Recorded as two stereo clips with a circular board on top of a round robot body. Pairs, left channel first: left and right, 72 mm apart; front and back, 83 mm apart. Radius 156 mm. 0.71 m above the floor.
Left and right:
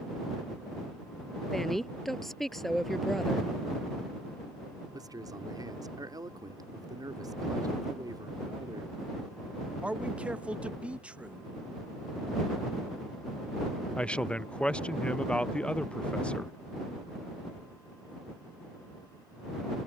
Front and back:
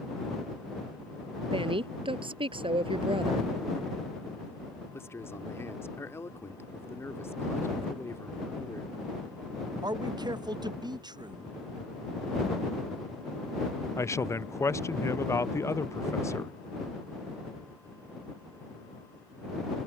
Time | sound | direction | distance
1.5 | a woman speaking | 175° left | ?
4.9 | a man speaking | 60° right | ?
9.8 | a man speaking | 160° right | ?
14.0 | a man speaking | 25° left | ?